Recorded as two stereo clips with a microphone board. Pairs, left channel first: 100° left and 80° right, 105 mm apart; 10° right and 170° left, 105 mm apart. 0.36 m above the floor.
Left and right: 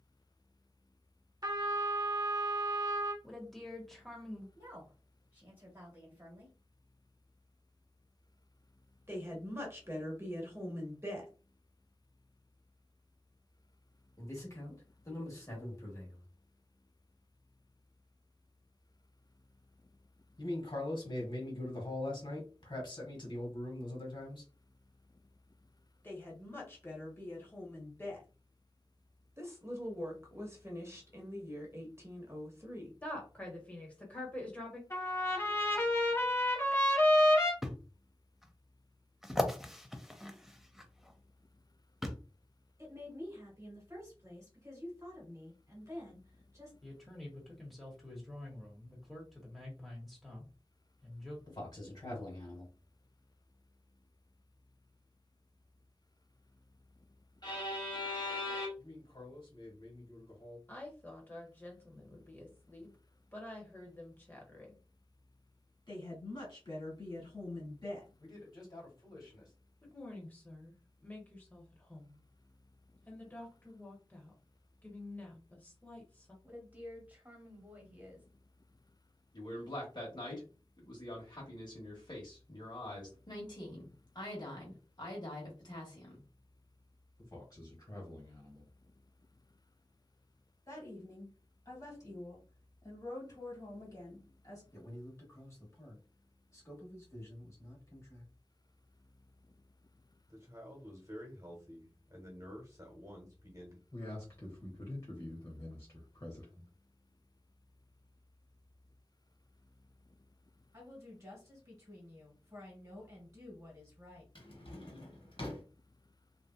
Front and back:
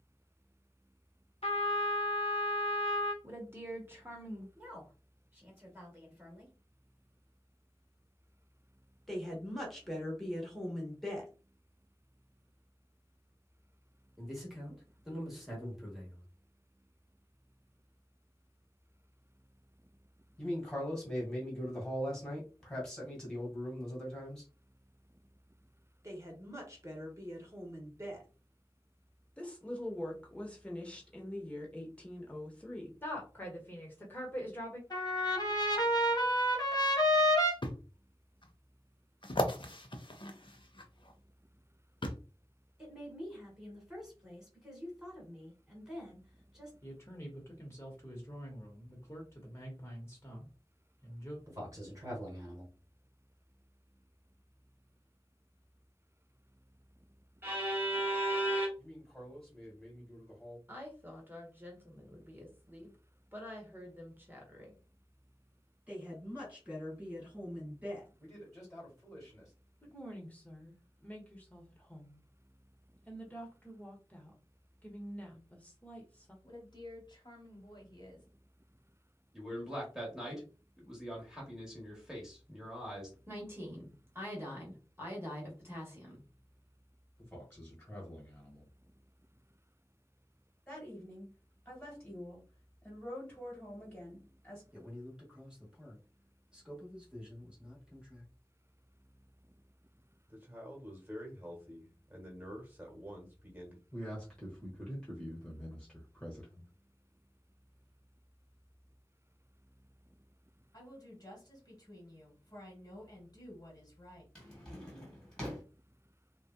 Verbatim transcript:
What a dear, charming... No, she answered loudly and firmly. They had much better be at home in bed. In this account, the number seven prevailed. You mean Carlos may have made me go to the hall last night? Perhaps sent me to the old room those other times? They had much better be at home in bed. This little work was finished in the year eighteen oh three. Stop, cried the Phoenix. The carpet is dropping. It made me happy in the first place because you thought of me, and then just... The attorney betook himself to his drawing room, the clerk to the magpie and stump, and joked... The fox is a traveling animal. You mean Carlos may have made me go to the hall? I thought our gentlemen would be asleep, but I heard them chattering. They had much better be at home in bed. We did it just out of foolishness. Good morning, sir. Make yourself at home. And the doctor walked out, giving Nap a slight suck. What a dear, charming boy he is. You were in black that night. It was the unhappiness in your face, in your eyes. nineteen. Iodine. Iodide of potassium. The fox is a traveling animal. That evening, I left Ewell and rode toward home again as... Yet when he looked across the park, the scope of his vision was not contracted. The child was very healthy, and the nurse at once began to... We asked if we could interview the minister president. I will do justice between you, for I know and do what is right.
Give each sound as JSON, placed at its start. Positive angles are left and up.
{"t": 1.4, "sound": "a trumpet", "azimuth_deg": -25, "distance_m": 0.7}
{"t": 3.2, "sound": "a woman speaking", "azimuth_deg": -175, "distance_m": 1.0}
{"t": 4.5, "sound": "a woman speaking", "azimuth_deg": -135, "distance_m": 1.5}
{"t": 9.1, "sound": "a woman speaking", "azimuth_deg": -95, "distance_m": 1.2}
{"t": 14.2, "sound": "a man speaking", "azimuth_deg": 80, "distance_m": 1.5}
{"t": 20.4, "sound": "a man speaking", "azimuth_deg": 70, "distance_m": 1.7}
{"t": 26.0, "sound": "a woman speaking", "azimuth_deg": 145, "distance_m": 1.1}
{"t": 29.4, "sound": "a woman speaking", "azimuth_deg": -75, "distance_m": 0.8}
{"t": 33.0, "sound": "a woman speaking", "azimuth_deg": 40, "distance_m": 1.3}
{"t": 34.9, "sound": "a trumpet", "azimuth_deg": 35, "distance_m": 1.1}
{"t": 37.6, "sound": "a thud", "azimuth_deg": 5, "distance_m": 0.5}
{"t": 42.8, "sound": "a woman speaking", "azimuth_deg": -110, "distance_m": 1.7}
{"t": 46.8, "sound": "a man speaking", "azimuth_deg": 10, "distance_m": 0.9}
{"t": 51.5, "sound": "a man speaking", "azimuth_deg": 130, "distance_m": 1.9}
{"t": 57.4, "sound": "a violin", "azimuth_deg": 110, "distance_m": 1.4}
{"t": 58.8, "sound": "a man speaking", "azimuth_deg": 70, "distance_m": 1.6}
{"t": 60.7, "sound": "a woman speaking", "azimuth_deg": 135, "distance_m": 0.9}
{"t": 65.9, "sound": "a woman speaking", "azimuth_deg": 95, "distance_m": 1.9}
{"t": 68.2, "sound": "a man speaking", "azimuth_deg": 75, "distance_m": 1.9}
{"t": 69.8, "sound": "a woman speaking", "azimuth_deg": 45, "distance_m": 1.1}
{"t": 76.4, "sound": "a woman speaking", "azimuth_deg": -10, "distance_m": 1.2}
{"t": 79.3, "sound": "a man speaking", "azimuth_deg": 85, "distance_m": 1.3}
{"t": 83.3, "sound": "a woman speaking", "azimuth_deg": 115, "distance_m": 1.3}
{"t": 87.2, "sound": "a man speaking", "azimuth_deg": 65, "distance_m": 2.0}
{"t": 90.7, "sound": "a woman speaking", "azimuth_deg": 65, "distance_m": 1.9}
{"t": 94.7, "sound": "a man speaking", "azimuth_deg": 100, "distance_m": 1.6}
{"t": 100.3, "sound": "a man speaking", "azimuth_deg": -125, "distance_m": 1.2}
{"t": 103.9, "sound": "a man speaking", "azimuth_deg": 65, "distance_m": 1.0}
{"t": 110.7, "sound": "a woman speaking", "azimuth_deg": -30, "distance_m": 1.7}
{"t": 114.3, "sound": "a drawer", "azimuth_deg": 70, "distance_m": 1.6}